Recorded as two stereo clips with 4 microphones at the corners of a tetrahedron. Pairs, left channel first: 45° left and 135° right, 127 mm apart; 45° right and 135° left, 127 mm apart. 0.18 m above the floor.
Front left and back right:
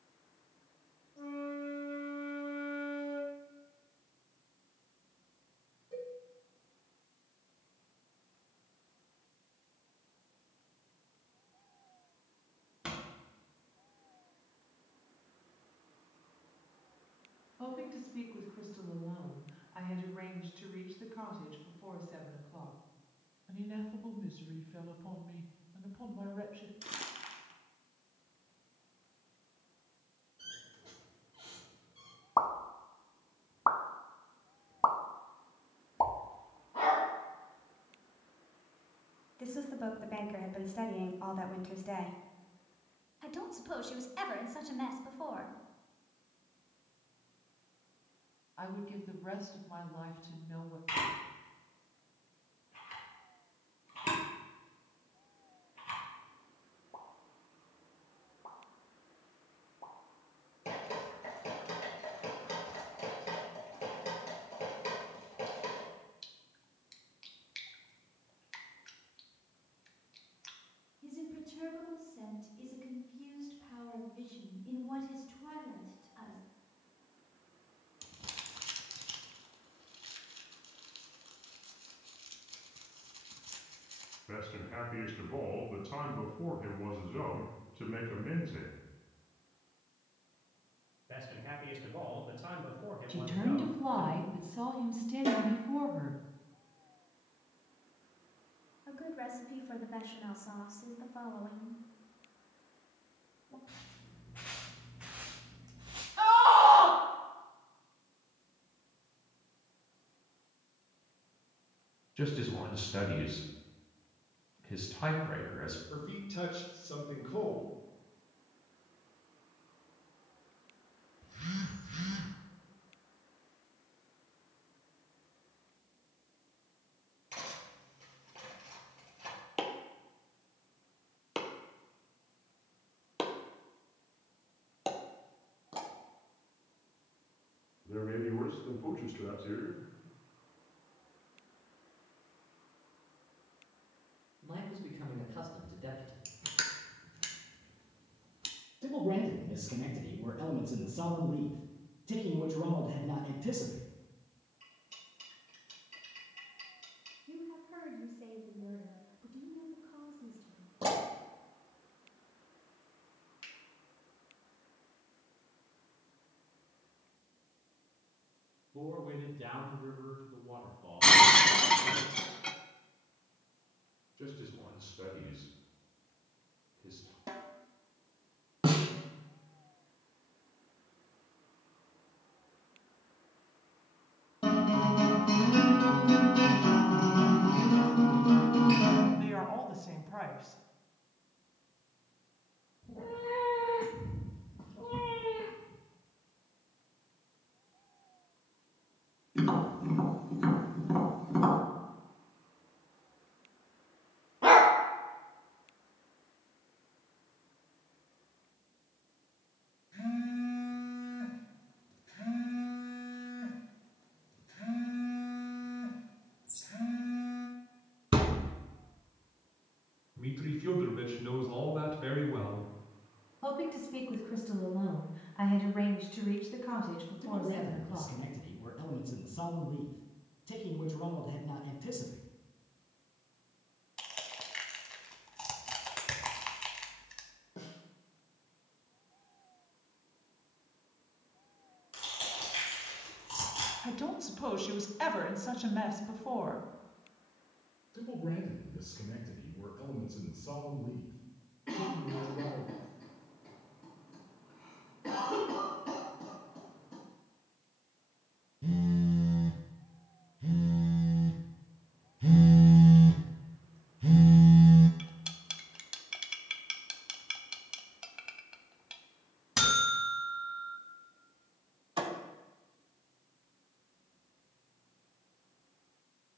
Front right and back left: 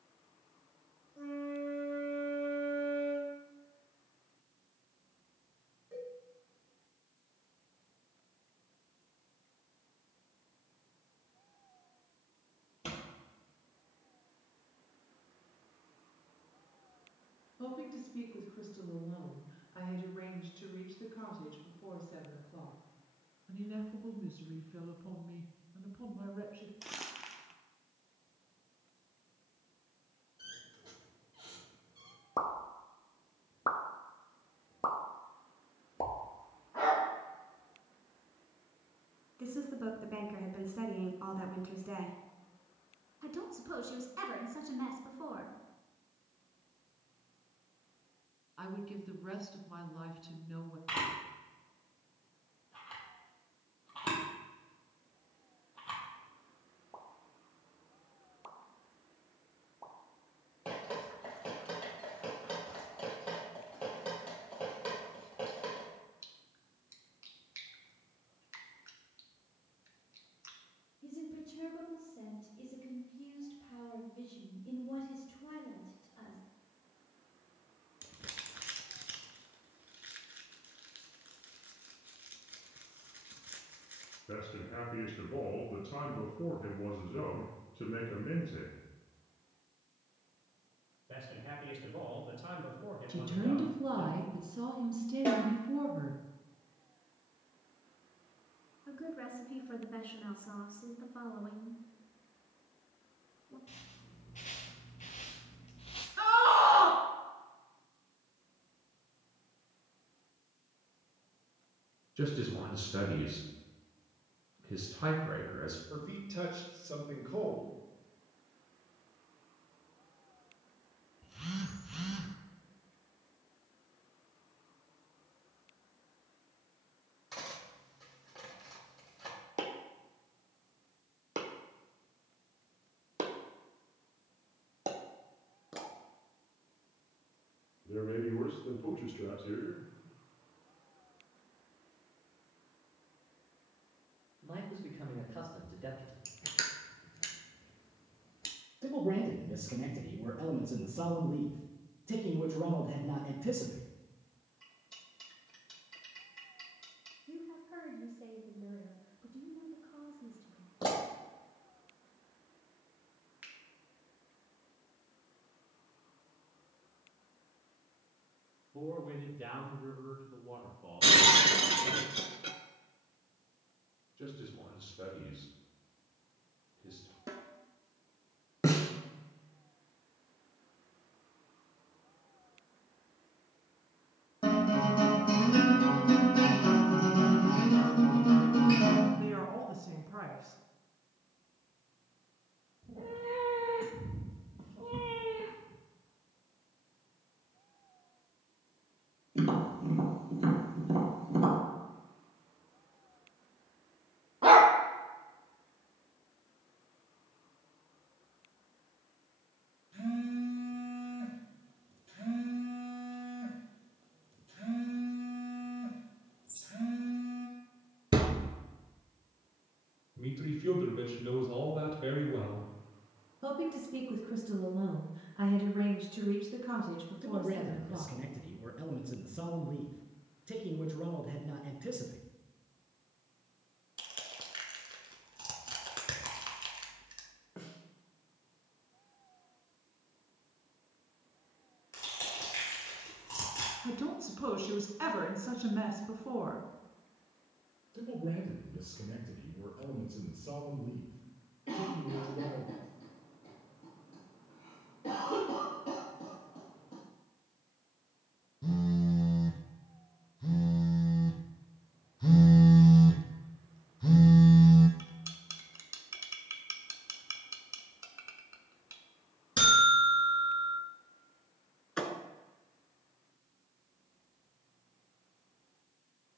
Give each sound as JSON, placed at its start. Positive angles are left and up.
{"t": 1.2, "sound": "a flute", "azimuth_deg": 20, "distance_m": 1.2}
{"t": 5.9, "sound": "a cowbell", "azimuth_deg": 65, "distance_m": 3.5}
{"t": 12.8, "sound": "a pop", "azimuth_deg": -55, "distance_m": 2.5}
{"t": 17.6, "sound": "a woman speaking", "azimuth_deg": -60, "distance_m": 1.9}
{"t": 23.5, "sound": "a woman speaking", "azimuth_deg": 175, "distance_m": 1.1}
{"t": 26.8, "sound": "crumpling", "azimuth_deg": -135, "distance_m": 0.8}
{"t": 30.4, "sound": "a squeak", "azimuth_deg": -175, "distance_m": 3.5}
{"t": 32.4, "sound": "a pop", "azimuth_deg": -5, "distance_m": 0.6}
{"t": 36.7, "sound": "a dog barking", "azimuth_deg": 15, "distance_m": 3.5}
{"t": 39.4, "sound": "a woman speaking", "azimuth_deg": 105, "distance_m": 1.0}
{"t": 43.2, "sound": "a woman speaking", "azimuth_deg": 140, "distance_m": 1.1}
{"t": 48.6, "sound": "a woman speaking", "azimuth_deg": 50, "distance_m": 1.0}
{"t": 50.9, "sound": "a camera shutter", "azimuth_deg": 35, "distance_m": 2.5}
{"t": 56.9, "sound": "a pop", "azimuth_deg": 45, "distance_m": 1.8}
{"t": 60.6, "sound": "dripping", "azimuth_deg": 35, "distance_m": 2.5}
{"t": 66.2, "sound": "a splash", "azimuth_deg": 130, "distance_m": 1.1}
{"t": 71.0, "sound": "a woman speaking", "azimuth_deg": -45, "distance_m": 2.5}
{"t": 78.0, "sound": "crumpling", "azimuth_deg": -155, "distance_m": 0.7}
{"t": 84.3, "sound": "a man speaking", "azimuth_deg": -55, "distance_m": 1.4}
{"t": 91.1, "sound": "a man speaking", "azimuth_deg": 175, "distance_m": 3.0}
{"t": 93.1, "sound": "a woman speaking", "azimuth_deg": 155, "distance_m": 1.3}
{"t": 95.2, "sound": "a snare drum", "azimuth_deg": -120, "distance_m": 2.5}
{"t": 98.9, "sound": "a woman speaking", "azimuth_deg": 10, "distance_m": 1.0}
{"t": 103.7, "sound": "footsteps", "azimuth_deg": -15, "distance_m": 1.2}
{"t": 106.2, "sound": "a scream", "azimuth_deg": -175, "distance_m": 1.4}
{"t": 112.2, "sound": "a man speaking", "azimuth_deg": 120, "distance_m": 1.3}
{"t": 115.9, "sound": "a man speaking", "azimuth_deg": 75, "distance_m": 2.5}
{"t": 121.2, "sound": "a phone buzzing", "azimuth_deg": -140, "distance_m": 0.7}
{"t": 127.3, "sound": "cutlery clinking", "azimuth_deg": -135, "distance_m": 3.0}
{"t": 129.6, "sound": "chopping", "azimuth_deg": 135, "distance_m": 1.1}
{"t": 135.7, "sound": "a pop", "azimuth_deg": -140, "distance_m": 1.3}
{"t": 137.8, "sound": "a man speaking", "azimuth_deg": -20, "distance_m": 3.0}
{"t": 144.4, "sound": "a man speaking", "azimuth_deg": -155, "distance_m": 3.0}
{"t": 146.2, "sound": "crushing", "azimuth_deg": -100, "distance_m": 0.9}
{"t": 148.8, "sound": "a man speaking", "azimuth_deg": -160, "distance_m": 3.0}
{"t": 154.6, "sound": "cutlery clinking", "azimuth_deg": -130, "distance_m": 3.5}
{"t": 157.3, "sound": "a woman speaking", "azimuth_deg": -155, "distance_m": 3.5}
{"t": 160.8, "sound": "a pop", "azimuth_deg": -100, "distance_m": 3.5}
{"t": 163.4, "sound": "a finger snap", "azimuth_deg": -155, "distance_m": 1.8}
{"t": 168.7, "sound": "a man speaking", "azimuth_deg": -150, "distance_m": 3.0}
{"t": 171.0, "sound": "breaking glass", "azimuth_deg": 125, "distance_m": 0.5}
{"t": 174.2, "sound": "a man speaking", "azimuth_deg": 180, "distance_m": 3.0}
{"t": 177.3, "sound": "a snare drum", "azimuth_deg": 180, "distance_m": 0.6}
{"t": 178.6, "sound": "a snare drum", "azimuth_deg": -100, "distance_m": 1.0}
{"t": 184.4, "sound": "a guitar", "azimuth_deg": 0, "distance_m": 3.5}
{"t": 189.2, "sound": "a woman speaking", "azimuth_deg": 135, "distance_m": 1.1}
{"t": 192.8, "sound": "a cat meowing", "azimuth_deg": 95, "distance_m": 1.6}
{"t": 199.3, "sound": "tapping", "azimuth_deg": 135, "distance_m": 2.0}
{"t": 204.4, "sound": "a dog barking", "azimuth_deg": 175, "distance_m": 1.2}
{"t": 209.9, "sound": "a phone buzzing", "azimuth_deg": 100, "distance_m": 1.8}
{"t": 216.5, "sound": "a bird", "azimuth_deg": 175, "distance_m": 1.1}
{"t": 218.1, "sound": "a thud", "azimuth_deg": -175, "distance_m": 0.8}
{"t": 220.2, "sound": "a man speaking", "azimuth_deg": 150, "distance_m": 2.5}
{"t": 223.4, "sound": "a woman speaking", "azimuth_deg": 120, "distance_m": 1.6}
{"t": 227.2, "sound": "a man speaking", "azimuth_deg": 60, "distance_m": 1.5}
{"t": 234.0, "sound": "crushing", "azimuth_deg": 125, "distance_m": 0.9}
{"t": 237.6, "sound": "a snare drum", "azimuth_deg": 25, "distance_m": 1.5}
{"t": 241.9, "sound": "crushing", "azimuth_deg": 15, "distance_m": 3.5}
{"t": 243.8, "sound": "a woman speaking", "azimuth_deg": 140, "distance_m": 1.0}
{"t": 247.9, "sound": "a man speaking", "azimuth_deg": 100, "distance_m": 2.0}
{"t": 251.7, "sound": "a cough", "azimuth_deg": -30, "distance_m": 2.5}
{"t": 258.6, "sound": "a phone buzzing", "azimuth_deg": -100, "distance_m": 0.8}
{"t": 265.0, "sound": "cutlery clinking", "azimuth_deg": 150, "distance_m": 0.6}
{"t": 269.6, "sound": "a buzzer", "azimuth_deg": -50, "distance_m": 1.8}
{"t": 272.0, "sound": "a thud", "azimuth_deg": -125, "distance_m": 0.7}